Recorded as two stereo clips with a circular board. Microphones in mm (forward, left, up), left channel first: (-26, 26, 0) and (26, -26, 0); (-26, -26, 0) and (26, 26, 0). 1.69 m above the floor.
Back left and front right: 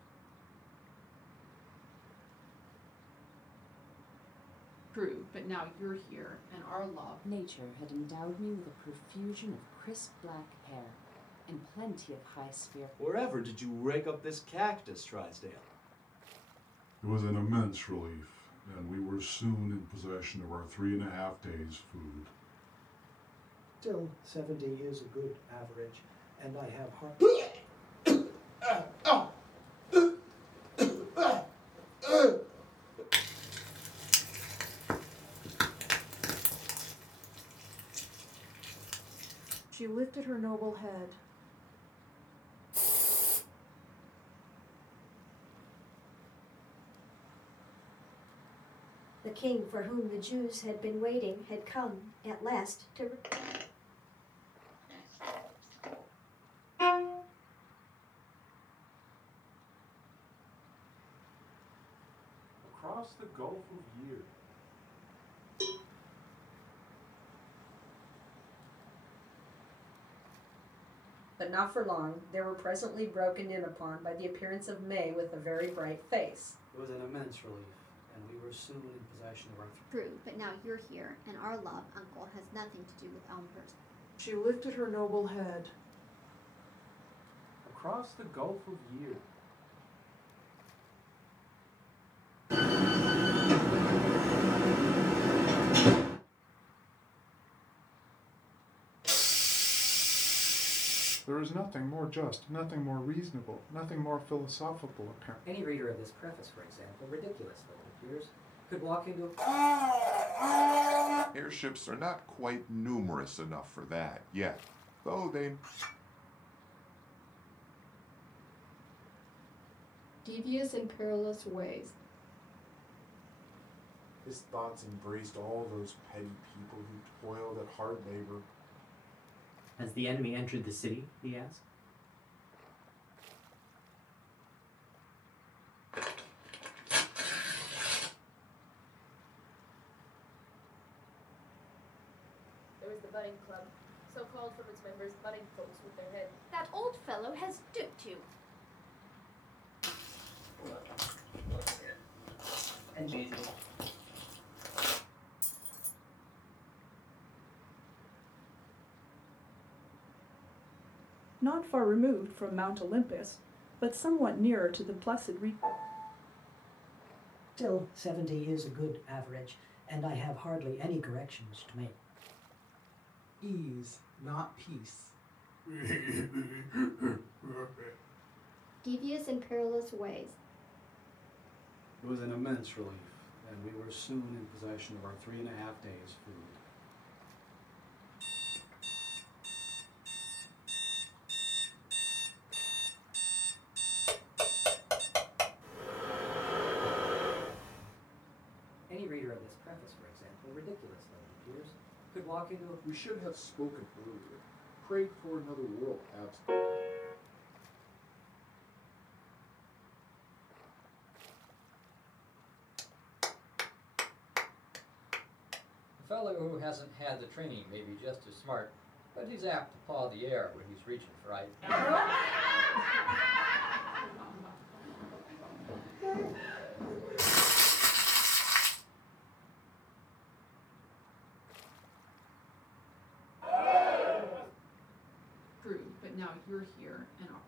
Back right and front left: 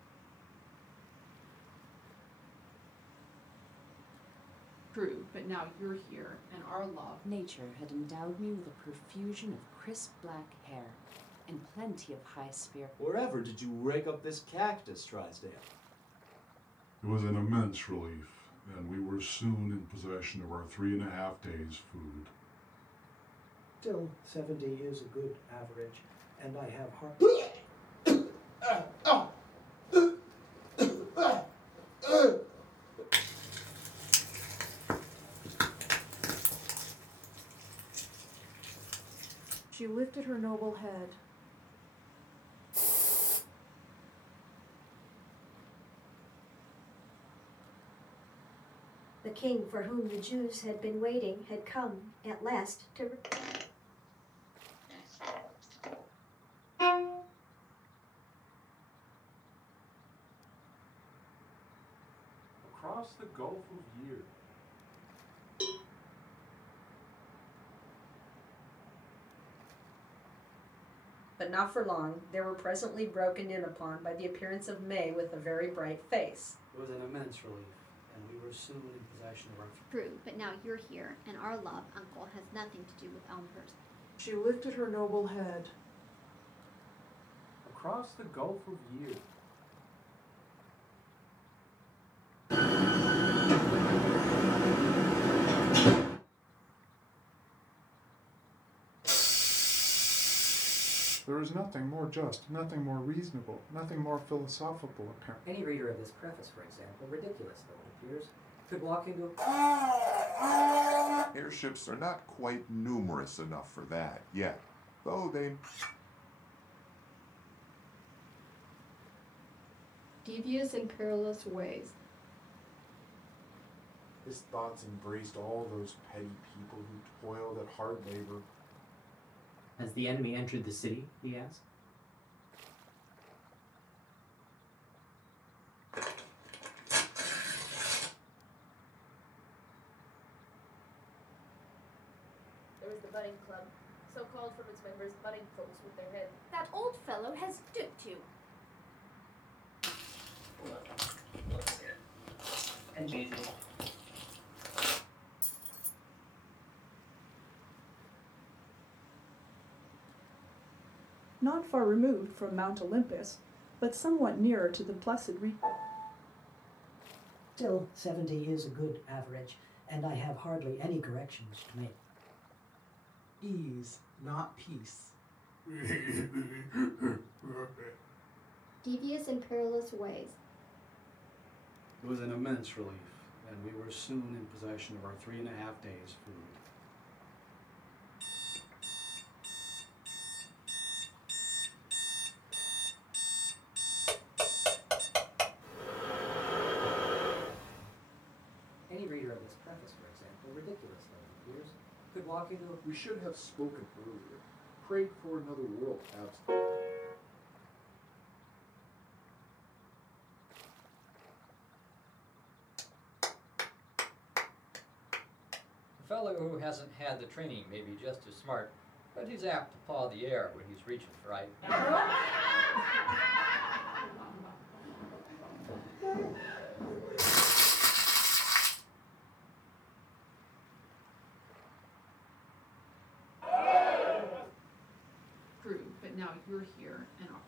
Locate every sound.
4.9 s a woman speaking: 10° right, 0.5 m; by 7.1 s 95° left, 1.5 m
7.2 s a woman speaking: 130° left, 0.6 m
13.0 s a man speaking: 150° right, 0.9 m
17.0 s a man speaking: 150° left, 1.6 m
23.8 s a man speaking: 75° right, 1.1 m
27.2 s a shout: 130° right, 1.2 m
33.1 s tearing paper: 40° left, 0.7 m
39.7 s a woman speaking: 5° right, 0.6 m
42.7 s a hiss: 110° right, 1.3 m
49.2 s a woman speaking: 150° left, 1.7 m
53.2 s a squeak: 35° right, 0.5 m
56.8 s a violin: 170° right, 0.6 m
62.6 s a man speaking: 45° right, 1.1 m
65.6 s a cowbell: 15° right, 0.5 m
71.4 s a woman speaking: 55° right, 1.1 m
76.7 s a man speaking: 95° left, 1.2 m
79.9 s a woman speaking: 20° right, 0.5 m
84.2 s a woman speaking: 175° left, 1.1 m
87.7 s a man speaking: 85° right, 0.9 m
92.5 s a door slam: 95° right, 1.4 m
99.0 s a hiss: 140° right, 1.0 m
101.3 s a man speaking: 75° left, 0.6 m
105.5 s a man speaking: 85° left, 1.6 m
109.4 s a blender: 70° left, 1.2 m
111.3 s a man speaking: 120° right, 0.5 m
115.6 s a clink: 140° left, 1.6 m
120.2 s a woman speaking: 120° left, 0.8 m
124.2 s a man speaking: 60° right, 1.0 m
129.8 s a man speaking: 165° right, 0.7 m
135.9 s tearing paper: 25° left, 0.6 m
142.8 s a woman speaking: 175° left, 1.0 m
146.5 s a woman speaking: 20° left, 0.7 m
149.8 s chewing: 140° left, 0.6 m
155.4 s keys jangling: 160° left, 0.8 m
161.4 s a woman speaking: 10° left, 0.5 m
165.6 s a piano: 175° left, 1.3 m
167.6 s a man speaking: 145° right, 1.3 m
173.4 s a woman speaking: 150° left, 1.6 m
175.7 s laughter: 175° left, 0.9 m
178.8 s a woman speaking: 150° right, 0.9 m
182.0 s a man speaking: 130° left, 1.2 m
188.2 s an alarm clock: 130° left, 1.5 m
194.1 s cutlery clinking: 145° left, 1.2 m
195.6 s breathing: 80° right, 1.1 m
198.9 s a man speaking: 165° right, 0.9 m
202.8 s a man speaking: 105° left, 0.7 m
206.5 s a piano: 25° left, 0.5 m
212.8 s a clap: 135° right, 0.8 m
216.0 s a man speaking: 40° right, 0.9 m
221.6 s laughter: 140° right, 0.6 m
227.2 s crumpling: straight behind, 0.9 m
233.4 s a shout: 55° right, 1.5 m
235.6 s a woman speaking: 125° left, 1.4 m